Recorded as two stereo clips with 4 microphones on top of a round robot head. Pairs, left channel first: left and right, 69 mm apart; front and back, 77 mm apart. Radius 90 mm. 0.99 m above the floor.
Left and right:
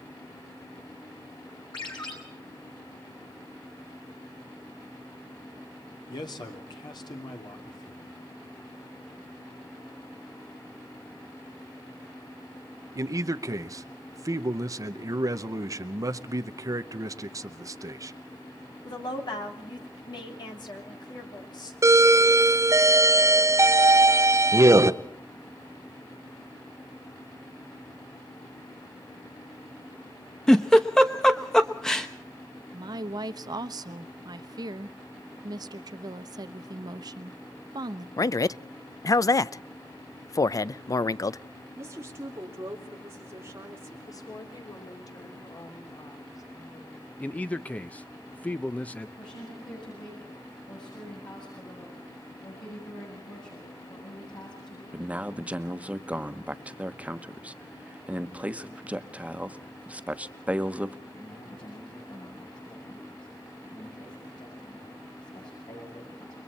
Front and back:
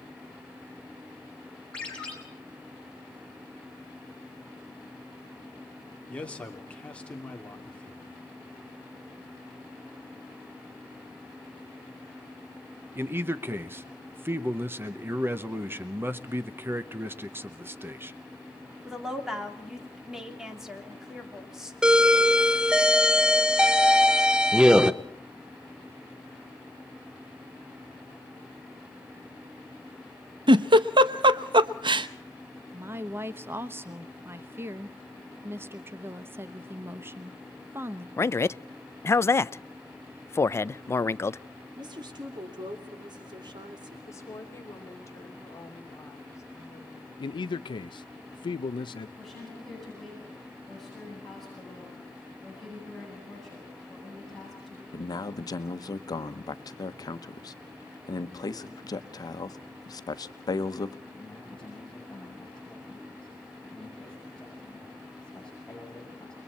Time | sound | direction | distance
1.7 | a ringtone | 80° left | 5.5 m
6.1 | a man speaking | 75° left | 3 m
12.9 | a man speaking | 120° right | 0.9 m
18.9 | a woman speaking | 100° left | 3.5 m
21.8 | a doorbell | 100° right | 0.8 m
30.5 | a giggle | 170° left | 0.9 m
32.7 | a woman speaking | 115° right | 0.9 m
38.2 | a man speaking | 55° left | 0.6 m
41.8 | a woman speaking | 150° right | 3 m
44.1 | a woman speaking | 55° left | 3 m
47.2 | a man speaking | 15° left | 0.6 m
49.2 | a woman speaking | 90° left | 9.5 m
54.9 | a man speaking | 20° right | 1.2 m
61.1 | a man speaking | 80° left | 7 m